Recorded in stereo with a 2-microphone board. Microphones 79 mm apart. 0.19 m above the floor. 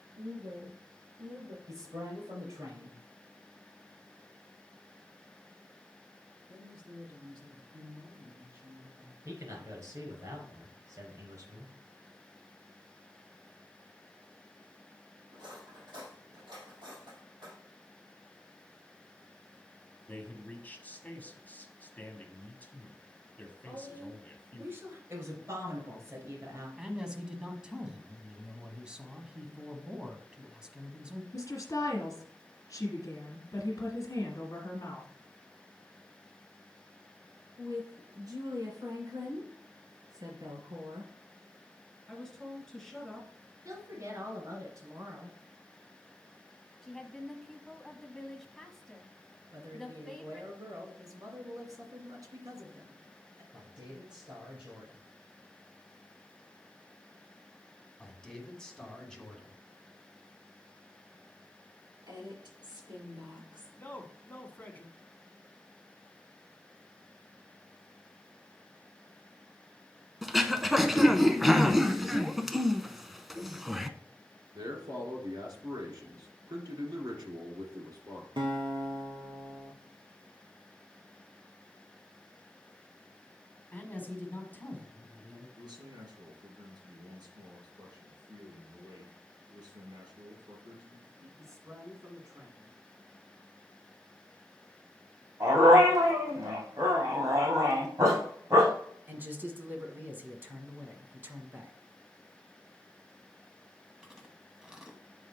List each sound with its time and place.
0.2 s a woman speaking: 60° right (ahead or behind), 3.5 m
1.7 s a man speaking: 50° right (ahead or behind), 4 m
6.5 s a woman speaking: 55° right (ahead or behind), 3 m
9.2 s a man speaking: 45° right (ahead or behind), 3.5 m
15.3 s cutlery clinking: 65° right (ahead or behind), 4 m
20.1 s a man speaking: 20° left (ahead or behind), 1.0 m
23.6 s a woman speaking: 35° right (ahead or behind), 2.5 m
25.1 s a woman speaking: 40° right (ahead or behind), 3 m
26.8 s a man speaking: 10° right (ahead or behind), 1.1 m
31.3 s a woman speaking: 50° left (ahead or behind), 1.5 m
37.6 s a woman speaking: 55° right (ahead or behind), 2.5 m
42.1 s a woman speaking: centre (ahead or behind), 1.7 m
43.6 s a woman speaking: 45° right (ahead or behind), 1.5 m
46.8 s a woman speaking: 5° left (ahead or behind), 1.1 m
49.5 s a man speaking: 50° right (ahead or behind), 2 m
53.5 s a man speaking: 70° right (ahead or behind), 3.5 m
58.0 s a man speaking: 10° left (ahead or behind), 1.8 m
62.1 s a woman speaking: 70° right (ahead or behind), 4 m
63.8 s a man speaking: 25° left (ahead or behind), 1.4 m
70.2 s throat clearing: 5° right (ahead or behind), 0.6 m
74.5 s a man speaking: 60° right (ahead or behind), 2.5 m
78.4 s a guitar: 75° right (ahead or behind), 1.6 m
83.7 s a man speaking: 25° left (ahead or behind), 1.4 m
85.6 s a man speaking: 65° right (ahead or behind), 3 m
91.4 s a man speaking: 40° right (ahead or behind), 2.5 m
95.4 s a dog barking: 50° right (ahead or behind), 3.5 m
99.1 s a man speaking: 25° right (ahead or behind), 1.2 m
104.0 s chewing: 10° right (ahead or behind), 1.5 m